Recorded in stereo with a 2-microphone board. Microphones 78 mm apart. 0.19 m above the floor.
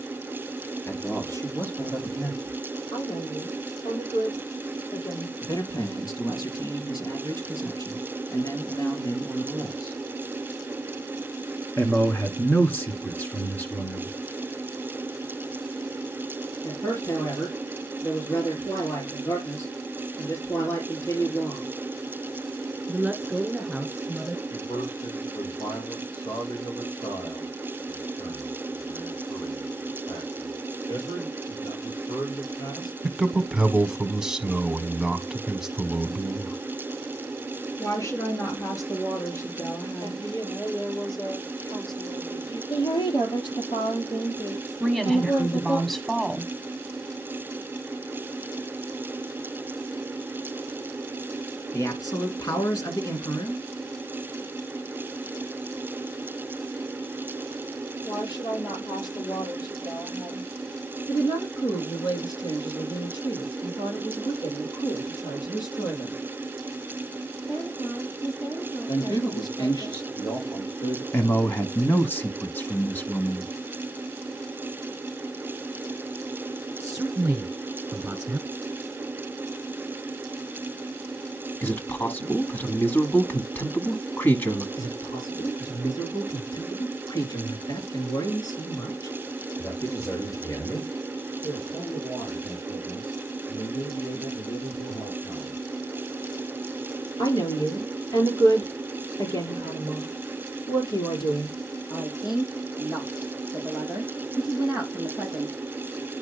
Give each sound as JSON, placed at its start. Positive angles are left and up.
{"t": 0.9, "sound": "a man speaking", "side_deg": 40, "distance_m": 4.0}
{"t": 2.9, "sound": "a woman speaking", "side_deg": 75, "distance_m": 7.0}
{"t": 5.4, "sound": "a man speaking", "side_deg": 55, "distance_m": 3.5}
{"t": 11.8, "sound": "a man speaking", "side_deg": 25, "distance_m": 2.0}
{"t": 16.6, "sound": "a man speaking", "side_deg": 50, "distance_m": 4.5}
{"t": 22.9, "sound": "a woman speaking", "side_deg": -10, "distance_m": 2.5}
{"t": 24.5, "sound": "a man speaking", "side_deg": 75, "distance_m": 8.0}
{"t": 30.9, "sound": "a man speaking", "side_deg": 65, "distance_m": 5.0}
{"t": 33.0, "sound": "a man speaking", "side_deg": -10, "distance_m": 1.1}
{"t": 37.8, "sound": "a woman speaking", "side_deg": 45, "distance_m": 3.5}
{"t": 40.0, "sound": "a woman speaking", "side_deg": 75, "distance_m": 3.5}
{"t": 42.7, "sound": "a woman speaking", "side_deg": 75, "distance_m": 5.0}
{"t": 44.8, "sound": "a woman speaking", "side_deg": 5, "distance_m": 1.0}
{"t": 51.7, "sound": "a man speaking", "side_deg": 50, "distance_m": 2.5}
{"t": 58.0, "sound": "a woman speaking", "side_deg": 75, "distance_m": 6.0}
{"t": 61.1, "sound": "a woman speaking", "side_deg": 70, "distance_m": 6.5}
{"t": 67.5, "sound": "a woman speaking", "side_deg": 60, "distance_m": 5.0}
{"t": 68.9, "sound": "a man speaking", "side_deg": 70, "distance_m": 5.0}
{"t": 71.1, "sound": "a man speaking", "side_deg": 25, "distance_m": 1.1}
{"t": 76.8, "sound": "a man speaking", "side_deg": -10, "distance_m": 1.4}
{"t": 81.6, "sound": "a man speaking", "side_deg": 25, "distance_m": 1.4}
{"t": 84.8, "sound": "a man speaking", "side_deg": 60, "distance_m": 3.5}
{"t": 89.6, "sound": "a man speaking", "side_deg": 45, "distance_m": 4.0}
{"t": 91.4, "sound": "a man speaking", "side_deg": 70, "distance_m": 6.0}
{"t": 97.2, "sound": "a woman speaking", "side_deg": 70, "distance_m": 4.0}
{"t": 101.9, "sound": "a woman speaking", "side_deg": 65, "distance_m": 5.0}